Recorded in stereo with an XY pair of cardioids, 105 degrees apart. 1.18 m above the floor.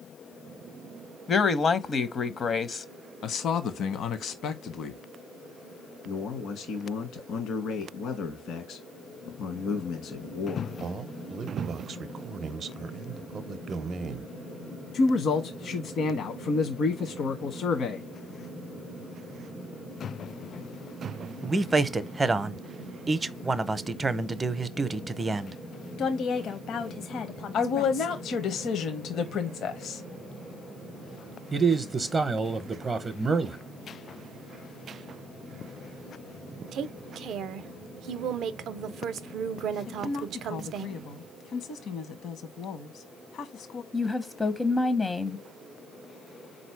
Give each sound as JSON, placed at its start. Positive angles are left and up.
{"t": 1.3, "sound": "a woman speaking", "azimuth_deg": 45, "distance_m": 0.6}
{"t": 3.2, "sound": "a man speaking", "azimuth_deg": 65, "distance_m": 0.9}
{"t": 6.0, "sound": "a man speaking", "azimuth_deg": 70, "distance_m": 1.1}
{"t": 10.8, "sound": "a man speaking", "azimuth_deg": -45, "distance_m": 0.5}
{"t": 14.9, "sound": "a man speaking", "azimuth_deg": 60, "distance_m": 0.9}
{"t": 21.4, "sound": "a man speaking", "azimuth_deg": -25, "distance_m": 0.6}
{"t": 26.0, "sound": "a woman speaking", "azimuth_deg": 60, "distance_m": 0.7}
{"t": 27.5, "sound": "a woman speaking", "azimuth_deg": 65, "distance_m": 0.8}
{"t": 31.5, "sound": "a man speaking", "azimuth_deg": -30, "distance_m": 0.6}
{"t": 36.7, "sound": "a woman speaking", "azimuth_deg": -65, "distance_m": 0.5}
{"t": 39.9, "sound": "a woman speaking", "azimuth_deg": 65, "distance_m": 0.9}
{"t": 43.9, "sound": "a woman speaking", "azimuth_deg": 20, "distance_m": 0.5}